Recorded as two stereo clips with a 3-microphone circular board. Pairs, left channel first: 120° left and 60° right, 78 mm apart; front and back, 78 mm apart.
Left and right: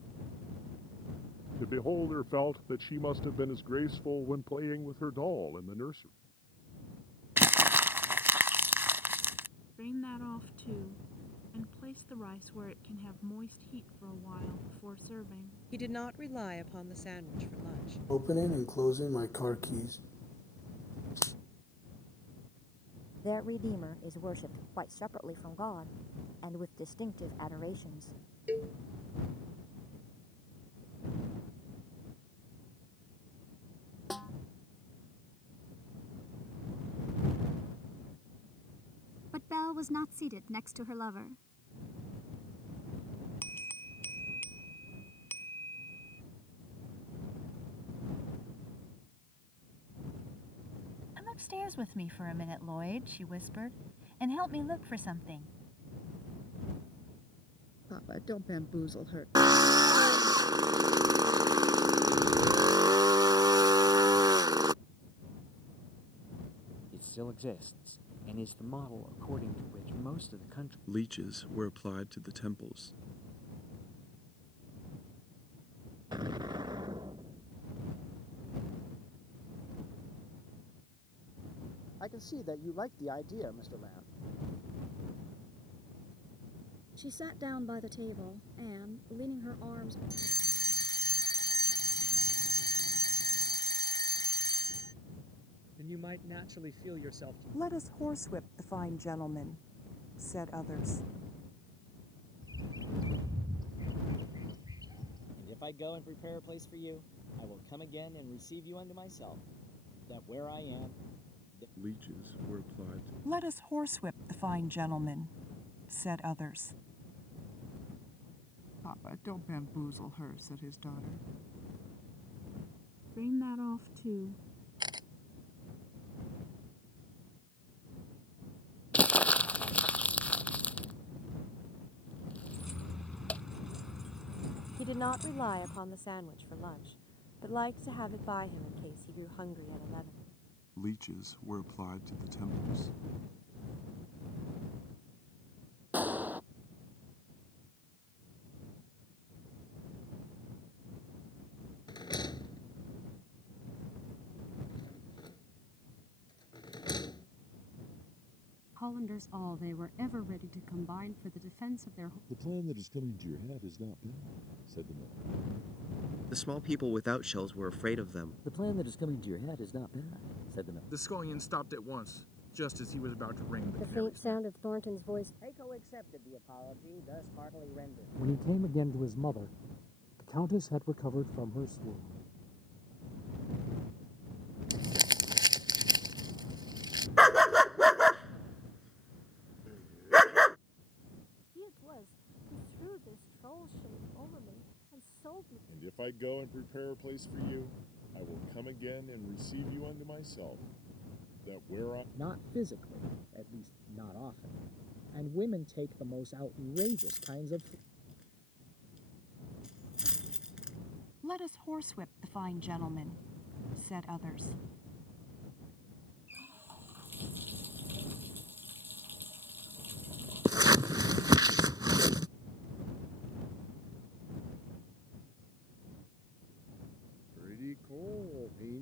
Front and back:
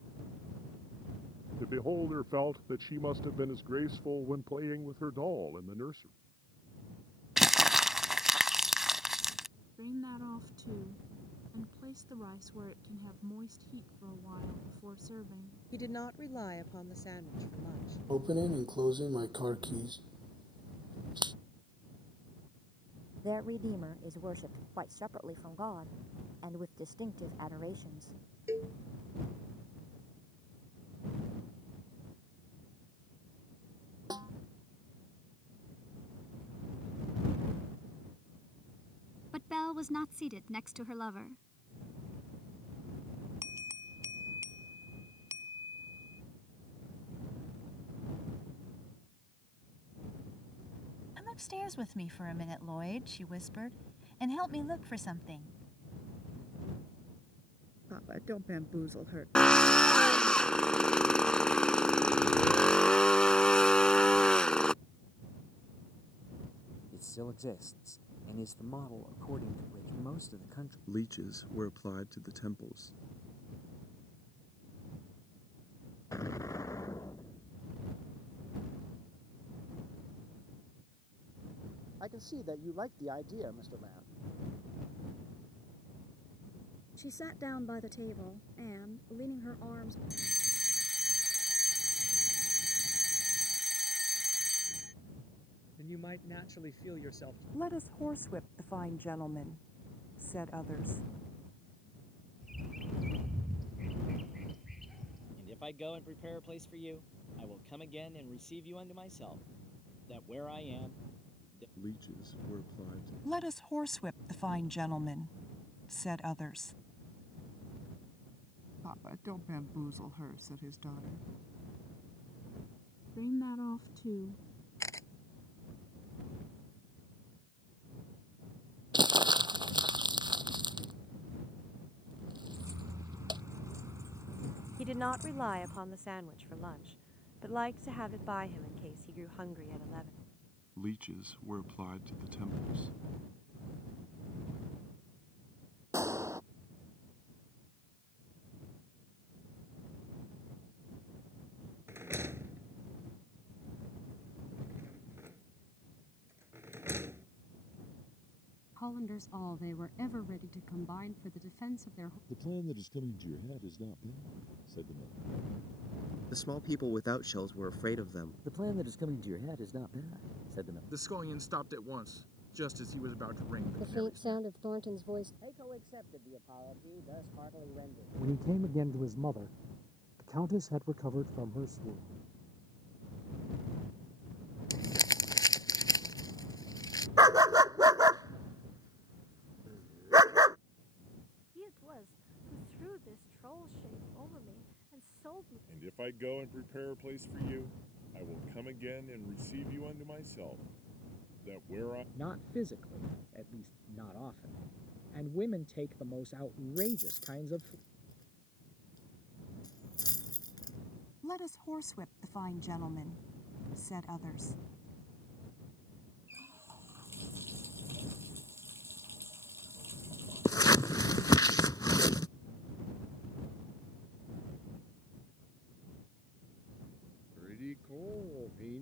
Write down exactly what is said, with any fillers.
The beholder felt that she must have been as graceful when playing with her doll in the nursery. Drain that off too, and place the rice where it can have moist heat for a while before serving. He did not rely upon the sandwich for lunch. Opening and closing my car keys. Their Redeemer is worshipped quite separately from God, and with distinctive adorations. But Belle was not seated next to her lover. Come upstairs with me for a minute, Lloyd, she whispered, and help me look for something. Papa, don't bamboozle her. It still exists, and is the model according to which most of the country... Leeches were applied to the temples. I can see that you like the idea, Mister Lamb. She sat down by the table and, leaning her arms... And you might naturally feel yourself... Let us horsewhip the fine gentleman, said others. And if I go and prepare a place for you, I will come again and receive you unto myself, that where I am... Leeches were applied to... Let us horsewhip the fine gentleman, said others. Papa, don't bamboozle her, said his daughter. Drain that off, too. He did not rely upon the sandwich for lunch, but liked to have it by him in case he grew hungry at eleven. Leeches were applied to the temples. Hollanders all, they were ever ready to combine for the defense of their home. The plan that is coming to your head is not bad, said the mother. The small people without shells were afraid of them. The plan that is coming to your head is not bad, said the mother. The scullion stopped at once, just as he was about to ring the The faint sound of Thornton's voice. Haco accepted the apology, thus heartily rendered. When he came again to his mother, the Countess had recovered from her swoon. This troll shape over me and sold me. And if I go and prepare a place for you, I will come again and receive you unto myself, that where I... Not physically, at least not often. And women take the most outrageous kinds of... Let us horsewhip the fine gentleman, said others. Cool.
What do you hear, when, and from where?
1.6 s a man speaking: 150° left
7.4 s crumpling: 95° right
9.8 s a woman speaking: 175° right
15.7 s a woman speaking: 35° left
18.1 s keys jangling: 170° left
23.2 s a woman speaking: 150° left
28.5 s a cowbell: 125° right
34.1 s a snare drum: 150° right
39.3 s a woman speaking: 95° right
43.4 s a bell: 165° left
51.2 s a woman speaking: 75° right
57.9 s a woman speaking: 130° left
59.4 s a drill: 75° right
66.9 s a man speaking: 50° left
70.9 s a man speaking: 35° left
76.1 s an explosion: 40° right
82.0 s a man speaking: 155° left
87.0 s a woman speaking: 40° right
90.1 s a fire alarm: 95° left
95.8 s a man speaking: 35° right
97.5 s a woman speaking: 65° left
102.4 s a bird: 90° right
105.4 s a man speaking: 85° left
111.8 s a man speaking: 5° left
113.2 s a woman speaking: 80° right
118.8 s a woman speaking: 155° left
123.2 s a woman speaking: 15° right
124.8 s a camera shutter: 45° right
128.9 s crumpling: 165° right
132.5 s keys jangling: 145° right
134.8 s a woman speaking: 100° left
140.8 s a man speaking: 115° left
145.9 s a gunshot: 125° right
151.9 s a rattle: 125° left
158.8 s a woman speaking: 25° right
162.3 s a man speaking: 20° right
166.3 s a man speaking: 20° left
168.4 s a man speaking: 145° left
170.9 s a man speaking: 155° left
173.8 s a woman speaking: 175° right
175.4 s a man speaking: 170° left
178.2 s a man speaking: 145° left
184.7 s crumpling: 35° right
187.2 s a dog barking: 145° right
191.6 s a woman speaking: 100° left
195.7 s a man speaking: 125° left
202.1 s a man speaking: 75° right
206.8 s keys jangling: 20° left
211.2 s a woman speaking: 5° left
216.3 s a running tap: 120° right
220.4 s scissors: 30° right
227.4 s a man speaking: 100° right